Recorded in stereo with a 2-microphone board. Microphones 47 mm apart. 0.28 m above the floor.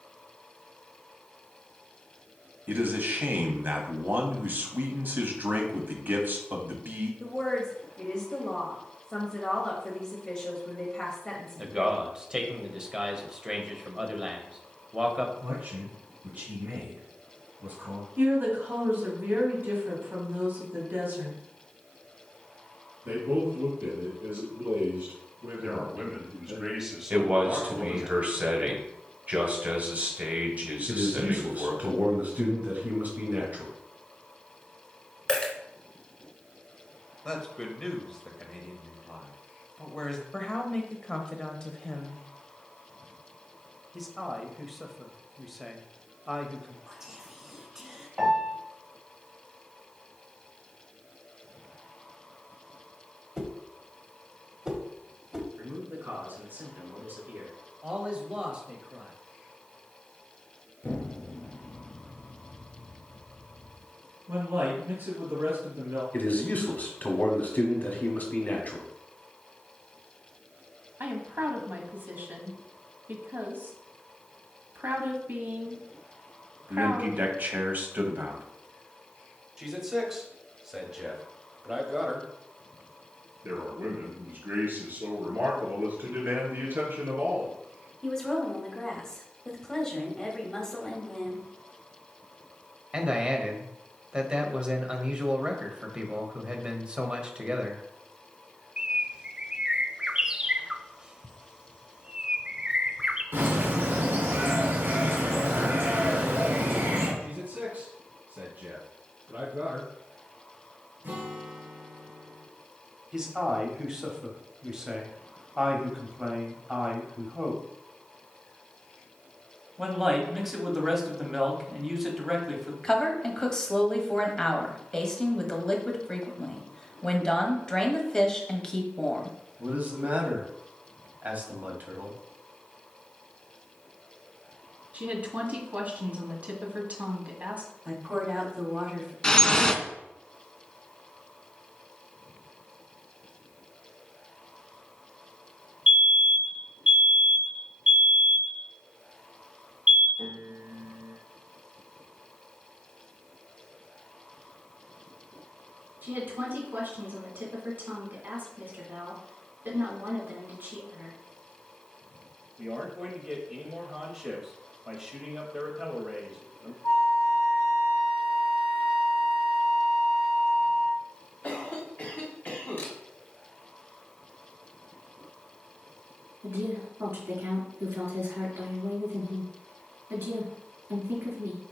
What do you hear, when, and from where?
2.7 s a man speaking: 50° right (ahead or behind), 1.3 m
7.2 s a woman speaking: 25° left (ahead or behind), 1.4 m
11.6 s a man speaking: 20° right (ahead or behind), 0.9 m
15.4 s a man speaking: 40° right (ahead or behind), 3 m
18.2 s a woman speaking: 50° right (ahead or behind), 2.5 m
23.1 s a man speaking: 55° right (ahead or behind), 2.5 m
25.6 s a man speaking: 10° right (ahead or behind), 1.6 m
27.1 s a man speaking: 35° right (ahead or behind), 1.9 m
30.9 s a man speaking: 50° right (ahead or behind), 1.7 m
35.3 s a dropped coin: 20° left (ahead or behind), 1.4 m
37.2 s a man speaking: 15° left (ahead or behind), 1.0 m
40.3 s a woman speaking: 20° left (ahead or behind), 1.0 m
43.9 s a man speaking: 5° right (ahead or behind), 0.9 m
46.9 s whispering: 15° right (ahead or behind), 0.9 m
48.2 s a piano: 15° right (ahead or behind), 1.7 m
53.4 s a whoosh: 15° right (ahead or behind), 1.0 m
55.6 s a man speaking: 55° right (ahead or behind), 3.5 m
57.8 s a man speaking: 30° right (ahead or behind), 1.3 m
60.8 s an explosion: 55° left (ahead or behind), 1.1 m
64.3 s a man speaking: 60° right (ahead or behind), 3 m
66.1 s a man speaking: 45° left (ahead or behind), 1.6 m
71.0 s a woman speaking: 55° right (ahead or behind), 1.4 m
76.7 s a man speaking: 45° right (ahead or behind), 1.2 m
79.6 s a man speaking: 15° right (ahead or behind), 1.4 m
83.4 s a man speaking: 55° right (ahead or behind), 3.5 m
88.0 s a woman speaking: 15° left (ahead or behind), 1.6 m
92.9 s a man speaking: 25° right (ahead or behind), 1.1 m
98.8 s a bird: 20° right (ahead or behind), 0.5 m
103.3 s a bird: 60° right (ahead or behind), 1.9 m
107.2 s a man speaking: 40° right (ahead or behind), 2.5 m
111.0 s a guitar: 55° right (ahead or behind), 3.5 m
113.1 s a man speaking: 20° right (ahead or behind), 1.3 m
119.8 s a man speaking: 5° right (ahead or behind), 1.6 m
122.8 s a woman speaking: 15° left (ahead or behind), 1.2 m
129.6 s a man speaking: 40° right (ahead or behind), 1.5 m
134.9 s a woman speaking: 35° right (ahead or behind), 1.7 m
137.8 s a woman speaking: 25° right (ahead or behind), 1.3 m
139.2 s dripping: 20° left (ahead or behind), 0.5 m
145.9 s a fire alarm: 30° right (ahead or behind), 2 m
150.2 s a piano: 70° right (ahead or behind), 2.5 m
156.0 s a woman speaking: 50° right (ahead or behind), 2.5 m
162.6 s a man speaking: 15° right (ahead or behind), 1.0 m
166.8 s a flute: 75° left (ahead or behind), 2 m
171.4 s a cough: 40° left (ahead or behind), 2 m
172.8 s a camera shutter: 70° left (ahead or behind), 2.5 m
176.4 s a woman speaking: 65° right (ahead or behind), 3.5 m